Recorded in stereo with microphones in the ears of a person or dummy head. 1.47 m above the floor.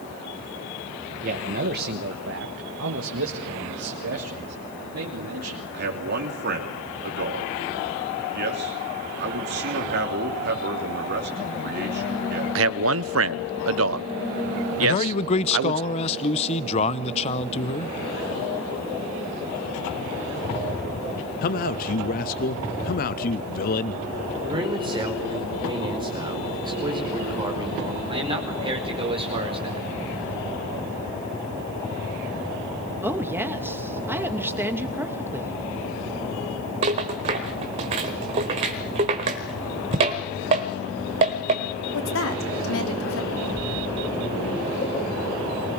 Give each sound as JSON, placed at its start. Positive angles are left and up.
{"t": 1.2, "sound": "a man speaking", "side_deg": -45, "distance_m": 1.3}
{"t": 5.7, "sound": "a man speaking", "side_deg": -55, "distance_m": 3.5}
{"t": 12.6, "sound": "a man speaking", "side_deg": -75, "distance_m": 0.9}
{"t": 14.8, "sound": "a man speaking", "side_deg": 35, "distance_m": 0.7}
{"t": 21.4, "sound": "a man speaking", "side_deg": 45, "distance_m": 0.5}
{"t": 24.4, "sound": "a man speaking", "side_deg": -25, "distance_m": 4.5}
{"t": 28.1, "sound": "a man speaking", "side_deg": -25, "distance_m": 4.5}
{"t": 33.0, "sound": "a woman speaking", "side_deg": -15, "distance_m": 2.5}
{"t": 36.8, "sound": "a rattle", "side_deg": -30, "distance_m": 1.3}
{"t": 41.9, "sound": "a woman speaking", "side_deg": 75, "distance_m": 3.0}
{"t": 43.3, "sound": "a splash", "side_deg": 35, "distance_m": 1.6}